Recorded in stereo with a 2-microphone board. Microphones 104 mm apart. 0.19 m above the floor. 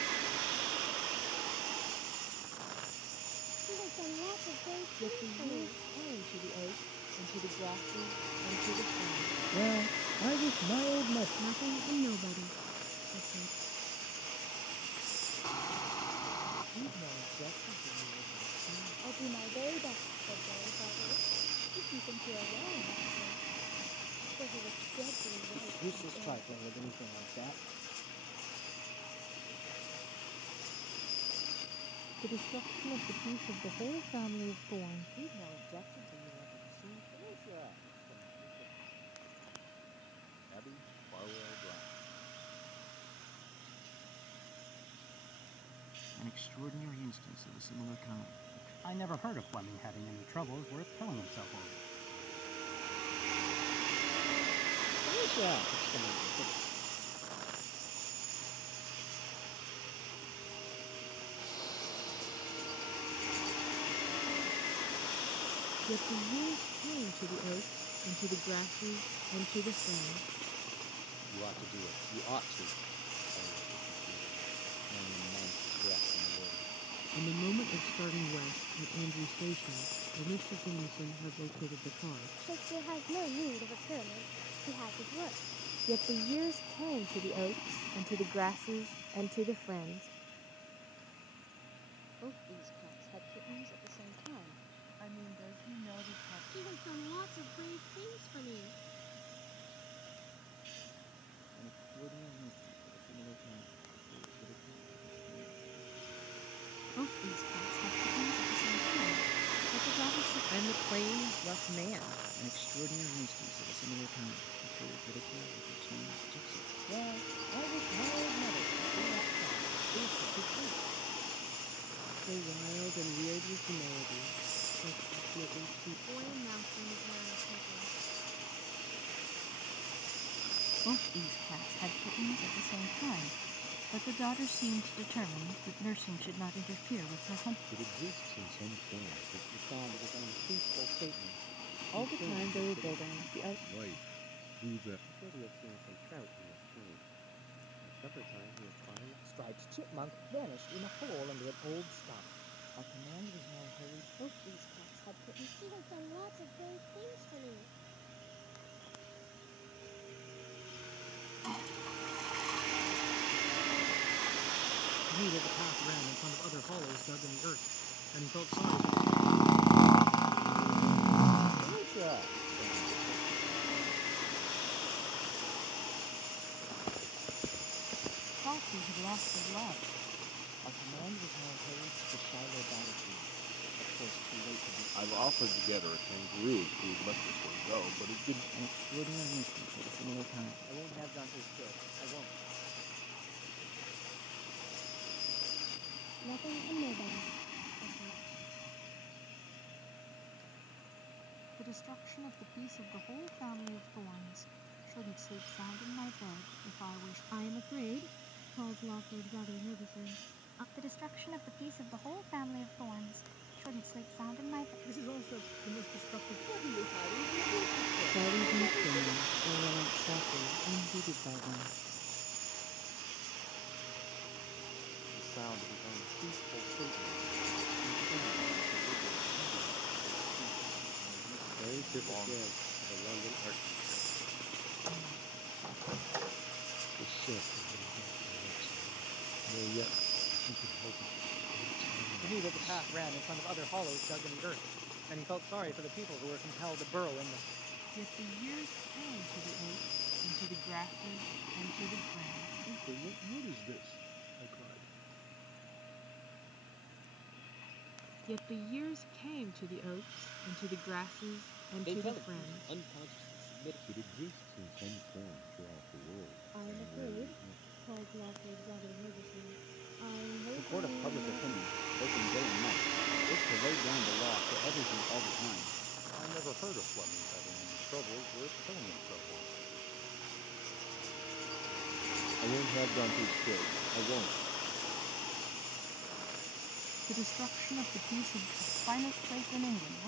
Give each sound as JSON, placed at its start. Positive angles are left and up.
{"t": 3.6, "sound": "a woman speaking", "side_deg": -45}
{"t": 5.0, "sound": "a woman speaking", "side_deg": -40}
{"t": 9.5, "sound": "a man speaking", "side_deg": 25}
{"t": 11.4, "sound": "a woman speaking", "side_deg": -50}
{"t": 15.4, "sound": "crushing", "side_deg": 35}
{"t": 16.7, "sound": "a woman speaking", "side_deg": 80}
{"t": 19.0, "sound": "a woman speaking", "side_deg": 0}
{"t": 25.5, "sound": "a man speaking", "side_deg": 80}
{"t": 32.2, "sound": "a woman speaking", "side_deg": 45}
{"t": 35.2, "sound": "a woman speaking", "side_deg": 25}
{"t": 37.1, "sound": "a man speaking", "side_deg": -80}
{"t": 40.5, "sound": "a man speaking", "side_deg": 55}
{"t": 46.1, "sound": "a man speaking", "side_deg": 10}
{"t": 48.8, "sound": "a man speaking", "side_deg": 25}
{"t": 55.1, "sound": "a man speaking", "side_deg": 70}
{"t": 61.4, "sound": "frying", "side_deg": 35}
{"t": 65.9, "sound": "a woman speaking", "side_deg": 60}
{"t": 71.3, "sound": "a man speaking", "side_deg": 75}
{"t": 77.1, "sound": "a woman speaking", "side_deg": 55}
{"t": 82.4, "sound": "a woman speaking", "side_deg": 5}
{"t": 85.9, "sound": "a woman speaking", "side_deg": -30}
{"t": 92.2, "sound": "a woman speaking", "side_deg": -35}
{"t": 95.0, "sound": "a woman speaking", "side_deg": -20}
{"t": 96.5, "sound": "a woman speaking", "side_deg": 50}
{"t": 101.5, "sound": "a man speaking", "side_deg": 45}
{"t": 107.0, "sound": "a woman speaking", "side_deg": 25}
{"t": 110.5, "sound": "a woman speaking", "side_deg": 10}
{"t": 112.3, "sound": "a man speaking", "side_deg": -5}
{"t": 116.9, "sound": "a man speaking", "side_deg": 75}
{"t": 122.2, "sound": "a woman speaking", "side_deg": -20}
{"t": 126.1, "sound": "a woman speaking", "side_deg": -40}
{"t": 130.8, "sound": "a woman speaking", "side_deg": 20}
{"t": 137.7, "sound": "a man speaking", "side_deg": -40}
{"t": 139.5, "sound": "a man speaking", "side_deg": -55}
{"t": 141.9, "sound": "a woman speaking", "side_deg": 10}
{"t": 143.7, "sound": "a man speaking", "side_deg": -10}
{"t": 145.1, "sound": "a man speaking", "side_deg": -5}
{"t": 149.2, "sound": "a man speaking", "side_deg": -70}
{"t": 152.8, "sound": "a man speaking", "side_deg": -55}
{"t": 154.2, "sound": "a woman speaking", "side_deg": 75}
{"t": 155.6, "sound": "a woman speaking", "side_deg": -80}
{"t": 161.4, "sound": "a toilet flushing", "side_deg": -5}
{"t": 165.1, "sound": "a man speaking", "side_deg": 55}
{"t": 168.5, "sound": "a zipper", "side_deg": 45}
{"t": 171.6, "sound": "a man speaking", "side_deg": -65}
{"t": 176.7, "sound": "footsteps", "side_deg": 75}
{"t": 178.4, "sound": "a woman speaking", "side_deg": -20}
{"t": 180.6, "sound": "a man speaking", "side_deg": 45}
{"t": 184.9, "sound": "a man speaking", "side_deg": -65}
{"t": 188.5, "sound": "a man speaking", "side_deg": -25}
{"t": 190.7, "sound": "a man speaking", "side_deg": 5}
{"t": 196.2, "sound": "a woman speaking", "side_deg": 70}
{"t": 201.6, "sound": "a woman speaking", "side_deg": 35}
{"t": 207.3, "sound": "a woman speaking", "side_deg": -15}
{"t": 210.8, "sound": "a woman speaking", "side_deg": -20}
{"t": 214.8, "sound": "a man speaking", "side_deg": 25}
{"t": 216.5, "sound": "a woman speaking", "side_deg": 45}
{"t": 218.1, "sound": "a woman speaking", "side_deg": -70}
{"t": 225.1, "sound": "a man speaking", "side_deg": 35}
{"t": 231.6, "sound": "a man speaking", "side_deg": -20}
{"t": 234.9, "sound": "a microwave", "side_deg": -20}
{"t": 237.0, "sound": "a man speaking", "side_deg": 65}
{"t": 242.2, "sound": "a man speaking", "side_deg": -15}
{"t": 247.9, "sound": "a woman speaking", "side_deg": -5}
{"t": 252.7, "sound": "a man speaking", "side_deg": -55}
{"t": 258.3, "sound": "a woman speaking", "side_deg": 5}
{"t": 261.9, "sound": "a man speaking", "side_deg": 75}
{"t": 263.9, "sound": "a man speaking", "side_deg": 15}
{"t": 266.5, "sound": "a woman speaking", "side_deg": -55}
{"t": 270.6, "sound": "a man speaking", "side_deg": 35}
{"t": 276.2, "sound": "a man speaking", "side_deg": 5}
{"t": 282.4, "sound": "a man speaking", "side_deg": 80}
{"t": 287.1, "sound": "a woman speaking", "side_deg": -30}
{"t": 288.6, "sound": "a woman speaking", "side_deg": -20}